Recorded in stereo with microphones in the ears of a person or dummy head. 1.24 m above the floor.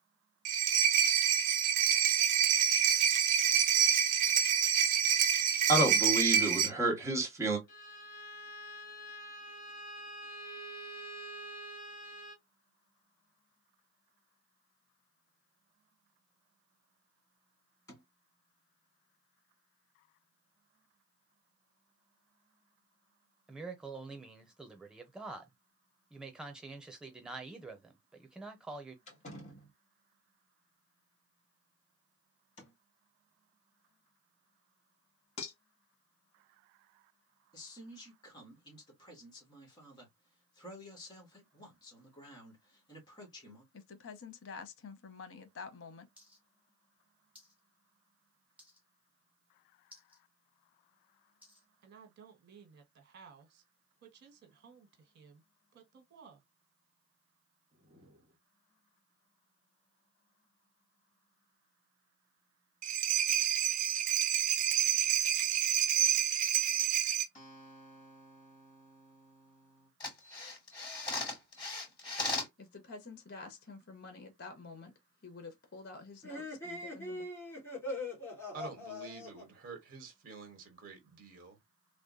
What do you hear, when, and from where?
0.5 s a bell: 45° right (ahead or behind), 0.7 m
5.7 s a man speaking: 15° right (ahead or behind), 1.4 m
7.7 s a violin: 55° left (ahead or behind), 1.4 m
17.9 s a thud: 20° left (ahead or behind), 2 m
23.5 s a man speaking: 5° right (ahead or behind), 0.6 m
29.1 s a door slam: 40° left (ahead or behind), 2.5 m
32.6 s a thud: 40° left (ahead or behind), 2 m
35.4 s dishes clattering: 35° left (ahead or behind), 1.5 m
37.5 s a man speaking: 25° left (ahead or behind), 1.5 m
43.7 s a woman speaking: 75° left (ahead or behind), 0.6 m
46.2 s a dropped coin: 5° right (ahead or behind), 1.6 m
51.8 s a woman speaking: 65° right (ahead or behind), 1.2 m
57.7 s a whoosh: 30° right (ahead or behind), 1.1 m
62.8 s a bell: 45° right (ahead or behind), 0.6 m
67.3 s a guitar: 50° left (ahead or behind), 2.5 m
70.0 s a drill: 25° left (ahead or behind), 2.5 m
72.6 s a woman speaking: 60° left (ahead or behind), 0.7 m
76.2 s laughter: 15° left (ahead or behind), 1.7 m
78.5 s a man speaking: 50° right (ahead or behind), 1.1 m